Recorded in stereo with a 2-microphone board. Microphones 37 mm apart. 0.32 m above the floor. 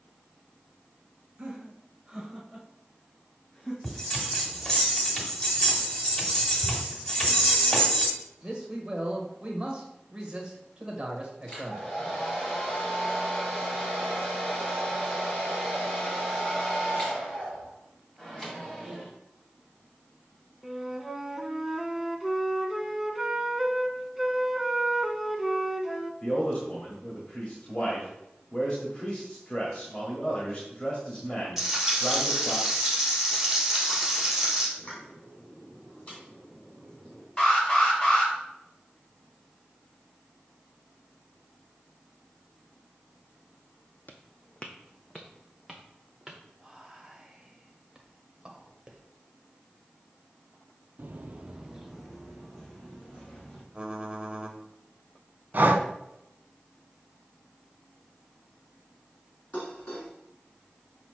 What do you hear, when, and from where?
1.4 s laughter: 40° right (ahead or behind), 1.5 m; by 3.7 s 10° left (ahead or behind), 2 m
3.8 s a bell: 20° left (ahead or behind), 1.4 m
8.4 s a man speaking: 25° right (ahead or behind), 1.3 m
11.5 s a hair dryer: 35° left (ahead or behind), 3.5 m
18.2 s a microwave: 10° left (ahead or behind), 1.7 m
20.6 s a flute: 10° right (ahead or behind), 0.5 m
26.2 s a man speaking: 25° left (ahead or behind), 1.5 m
31.6 s frying: 5° right (ahead or behind), 2.5 m
34.8 s a pop: 35° left (ahead or behind), 3 m
37.4 s an alarm: 25° left (ahead or behind), 2 m
44.1 s footsteps: 55° left (ahead or behind), 0.8 m; by 46.4 s 10° right (ahead or behind), 2.5 m
46.6 s whispering: 15° right (ahead or behind), 0.9 m
51.0 s footsteps: 65° right (ahead or behind), 0.5 m; by 53.6 s 15° left (ahead or behind), 2 m
53.7 s typing on a keyboard: 30° right (ahead or behind), 0.6 m
55.5 s breathing: 55° right (ahead or behind), 0.5 m
59.5 s dishes clattering: 45° left (ahead or behind), 2 m